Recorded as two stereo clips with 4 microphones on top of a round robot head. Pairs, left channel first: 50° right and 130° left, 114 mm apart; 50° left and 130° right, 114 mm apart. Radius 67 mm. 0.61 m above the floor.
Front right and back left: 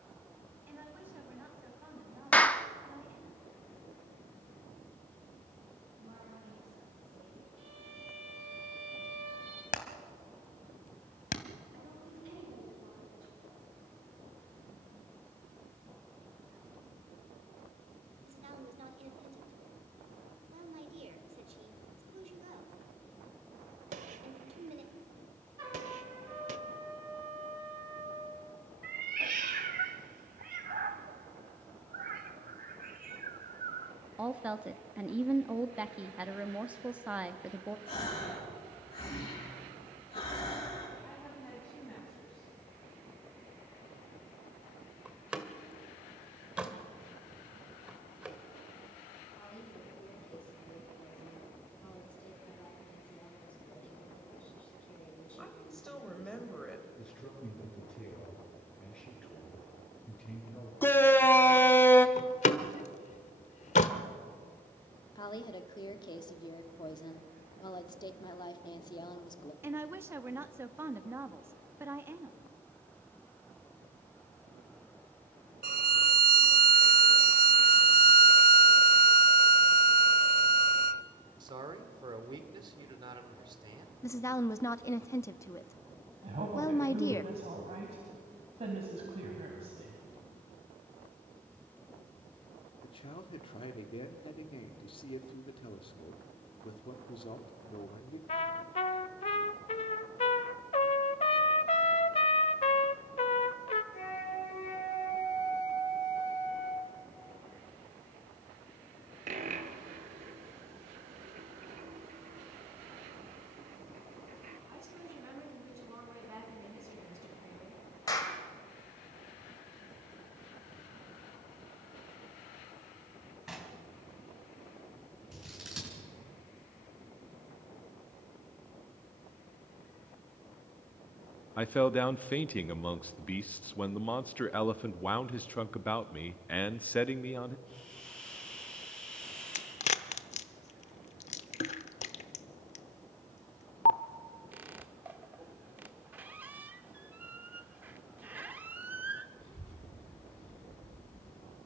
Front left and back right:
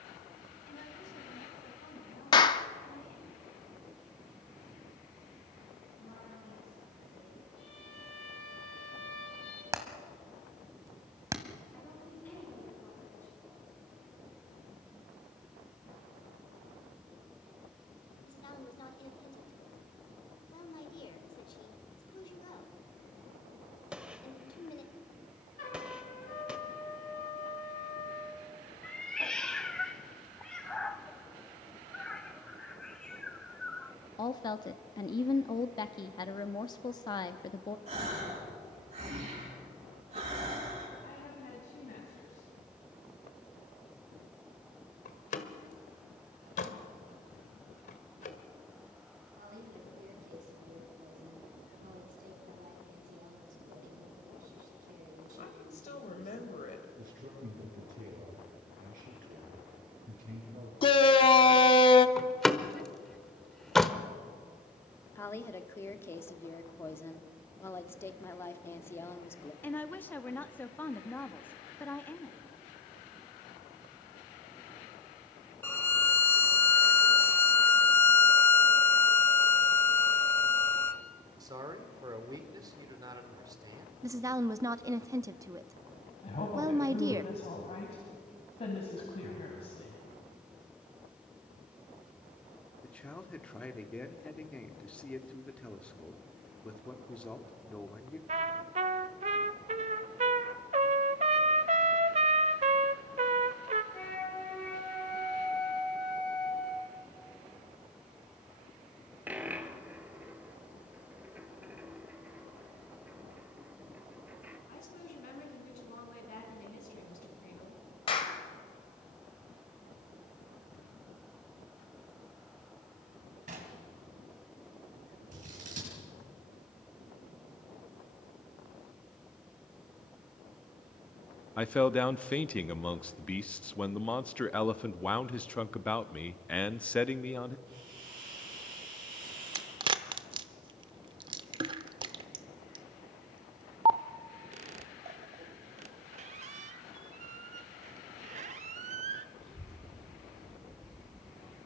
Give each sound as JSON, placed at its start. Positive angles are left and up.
{"t": 0.7, "sound": "a woman speaking", "azimuth_deg": 55, "distance_m": 4.0}
{"t": 2.3, "sound": "a clap", "azimuth_deg": 20, "distance_m": 1.0}
{"t": 6.0, "sound": "a woman speaking", "azimuth_deg": 85, "distance_m": 10.0}
{"t": 7.6, "sound": "a violin", "azimuth_deg": 95, "distance_m": 5.5}
{"t": 9.7, "sound": "hammering", "azimuth_deg": -60, "distance_m": 1.6}
{"t": 11.7, "sound": "a woman speaking", "azimuth_deg": 125, "distance_m": 9.5}
{"t": 18.2, "sound": "a woman speaking", "azimuth_deg": 100, "distance_m": 2.0}
{"t": 23.9, "sound": "a gunshot", "azimuth_deg": 150, "distance_m": 1.0}
{"t": 25.6, "sound": "a trumpet", "azimuth_deg": 75, "distance_m": 7.0}
{"t": 28.8, "sound": "a cat meowing", "azimuth_deg": 135, "distance_m": 0.9}
{"t": 34.2, "sound": "a woman speaking", "azimuth_deg": 60, "distance_m": 0.8}
{"t": 37.9, "sound": "a gasp", "azimuth_deg": -95, "distance_m": 9.0}
{"t": 41.0, "sound": "a woman speaking", "azimuth_deg": 25, "distance_m": 5.5}
{"t": 45.0, "sound": "a door slam", "azimuth_deg": 50, "distance_m": 2.0}
{"t": 49.3, "sound": "a woman speaking", "azimuth_deg": -130, "distance_m": 6.0}
{"t": 55.4, "sound": "a woman speaking", "azimuth_deg": 35, "distance_m": 3.5}
{"t": 57.0, "sound": "a man speaking", "azimuth_deg": -135, "distance_m": 8.5}
{"t": 60.8, "sound": "a shout", "azimuth_deg": 20, "distance_m": 1.4}
{"t": 62.2, "sound": "a door slam", "azimuth_deg": -35, "distance_m": 1.1}
{"t": 65.2, "sound": "a woman speaking", "azimuth_deg": -10, "distance_m": 1.4}
{"t": 69.6, "sound": "a woman speaking", "azimuth_deg": 100, "distance_m": 1.1}
{"t": 75.6, "sound": "a violin", "azimuth_deg": 125, "distance_m": 0.7}
{"t": 81.4, "sound": "a man speaking", "azimuth_deg": 175, "distance_m": 2.0}
{"t": 84.0, "sound": "a woman speaking", "azimuth_deg": -90, "distance_m": 0.7}
{"t": 86.2, "sound": "a woman speaking", "azimuth_deg": 90, "distance_m": 3.5}
{"t": 92.8, "sound": "a man speaking", "azimuth_deg": -25, "distance_m": 1.6}
{"t": 98.3, "sound": "a trumpet", "azimuth_deg": -90, "distance_m": 0.7}
{"t": 103.9, "sound": "a flute", "azimuth_deg": -25, "distance_m": 5.5}
{"t": 109.3, "sound": "a dropped coin", "azimuth_deg": 155, "distance_m": 1.3}
{"t": 114.7, "sound": "a woman speaking", "azimuth_deg": 60, "distance_m": 6.5}
{"t": 118.1, "sound": "a clap", "azimuth_deg": 10, "distance_m": 2.5}
{"t": 123.5, "sound": "knocking", "azimuth_deg": -145, "distance_m": 4.0}
{"t": 125.3, "sound": "scissors", "azimuth_deg": -145, "distance_m": 8.0}
{"t": 131.6, "sound": "a man speaking", "azimuth_deg": -5, "distance_m": 0.6}
{"t": 137.7, "sound": "a hiss", "azimuth_deg": -135, "distance_m": 8.5}
{"t": 139.6, "sound": "a crack", "azimuth_deg": -80, "distance_m": 0.7}
{"t": 144.5, "sound": "a squeak", "azimuth_deg": -155, "distance_m": 0.5}
{"t": 149.4, "sound": "a child speaking", "azimuth_deg": -15, "distance_m": 3.5}